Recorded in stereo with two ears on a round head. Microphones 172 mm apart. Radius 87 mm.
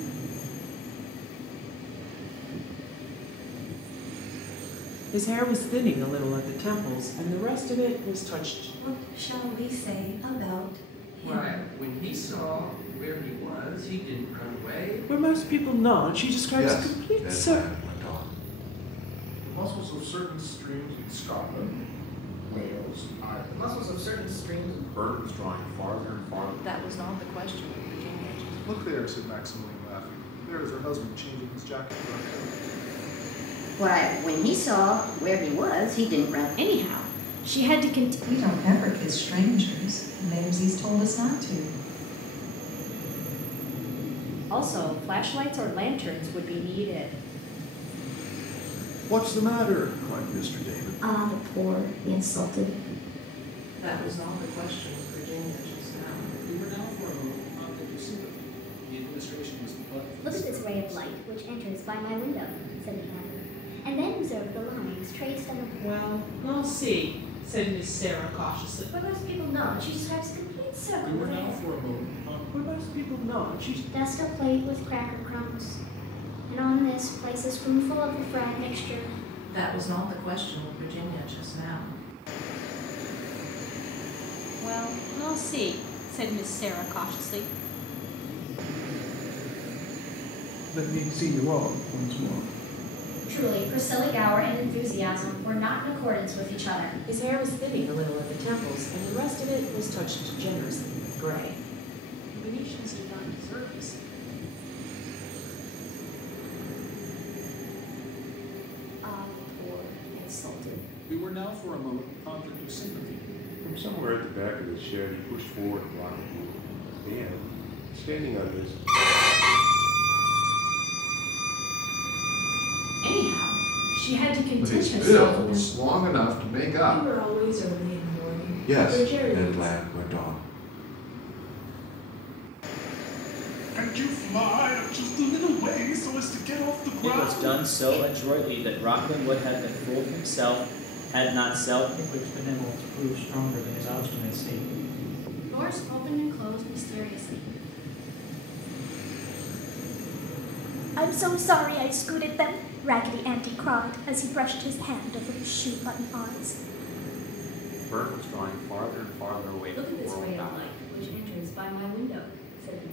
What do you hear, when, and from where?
5.1 s a woman speaking: 20° left (ahead or behind), 0.7 m; by 8.7 s 25° right (ahead or behind), 1.8 m
8.8 s a woman speaking: 45° right (ahead or behind), 3.5 m
11.2 s a woman speaking: 40° right (ahead or behind), 4 m
15.1 s a woman speaking: 40° left (ahead or behind), 0.8 m
16.6 s a man speaking: 20° right (ahead or behind), 3.5 m
19.4 s a man speaking: 45° right (ahead or behind), 3.5 m
23.5 s a man speaking: 55° right (ahead or behind), 2 m
24.9 s a man speaking: 25° right (ahead or behind), 1.1 m
26.6 s a woman speaking: 5° left (ahead or behind), 0.9 m
28.7 s a man speaking: 15° left (ahead or behind), 0.9 m
33.8 s a woman speaking: 5° left (ahead or behind), 0.8 m
36.6 s a woman speaking: 40° right (ahead or behind), 0.7 m
38.3 s a woman speaking: 25° right (ahead or behind), 2 m
44.5 s a woman speaking: 10° right (ahead or behind), 1.1 m
49.1 s a man speaking: 20° left (ahead or behind), 0.9 m
51.0 s a woman speaking: 15° right (ahead or behind), 4 m
53.8 s a woman speaking: 40° right (ahead or behind), 3 m
56.5 s a man speaking: 40° right (ahead or behind), 3 m
60.2 s a woman speaking: 20° right (ahead or behind), 1.3 m
65.8 s a woman speaking: 10° right (ahead or behind), 3 m
68.9 s a woman speaking: 45° right (ahead or behind), 3.5 m
71.0 s a man speaking: 30° right (ahead or behind), 2.0 m
72.5 s a woman speaking: 20° right (ahead or behind), 1.1 m
73.9 s a woman speaking: 30° right (ahead or behind), 2.5 m
79.5 s a woman speaking: 35° right (ahead or behind), 4 m
84.6 s a woman speaking: centre (ahead or behind), 0.7 m
90.7 s a man speaking: 5° left (ahead or behind), 1.5 m
93.3 s a woman speaking: 45° right (ahead or behind), 3 m
97.1 s a woman speaking: 25° right (ahead or behind), 2 m
102.3 s a woman speaking: 5° left (ahead or behind), 1.3 m
109.0 s a woman speaking: 35° right (ahead or behind), 1.9 m
111.1 s a man speaking: 5° left (ahead or behind), 1.3 m
113.7 s a man speaking: 30° right (ahead or behind), 0.7 m
118.9 s a violin: 5° right (ahead or behind), 0.6 m
123.0 s a woman speaking: 45° right (ahead or behind), 3.5 m
124.6 s a man speaking: 35° right (ahead or behind), 3 m
126.9 s a woman speaking: 30° right (ahead or behind), 2 m
128.7 s a man speaking: 30° left (ahead or behind), 1.0 m
133.8 s a man speaking: 35° left (ahead or behind), 1.2 m
137.0 s a man speaking: 20° right (ahead or behind), 0.8 m
141.9 s a man speaking: 20° right (ahead or behind), 3 m
145.5 s a woman speaking: 65° right (ahead or behind), 1.8 m
151.0 s a woman speaking: 15° right (ahead or behind), 0.8 m
157.9 s a man speaking: 5° left (ahead or behind), 0.9 m
159.7 s a woman speaking: 30° right (ahead or behind), 3 m